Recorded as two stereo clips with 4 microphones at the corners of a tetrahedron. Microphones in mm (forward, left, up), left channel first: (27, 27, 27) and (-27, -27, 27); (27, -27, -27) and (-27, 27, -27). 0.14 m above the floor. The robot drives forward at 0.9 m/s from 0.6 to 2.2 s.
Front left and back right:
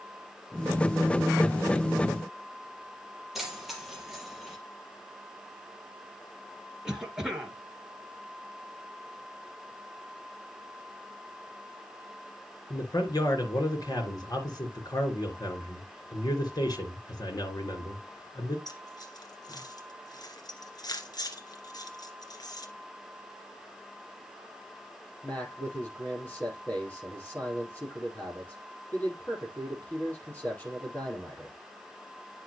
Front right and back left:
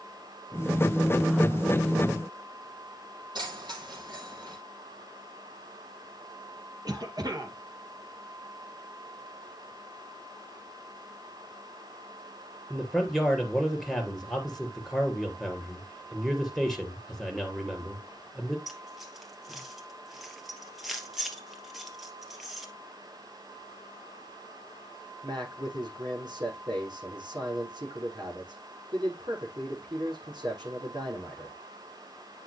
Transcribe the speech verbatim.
In the front yard of one of the cabins opposite the car wheel foundry, and near the station, as I now remember, amid Mac, with his grim, set face and his silent, secretive habits, fitted perfectly to Peter's conception of a dynamiter.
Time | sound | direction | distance
3.4 | keys jangling | 135° left | 3.5 m
6.8 | a cough | 145° left | 3 m
12.7 | a man speaking | 45° left | 3 m
18.7 | keys jangling | 45° left | 1.8 m
25.2 | a man speaking | 115° left | 5.5 m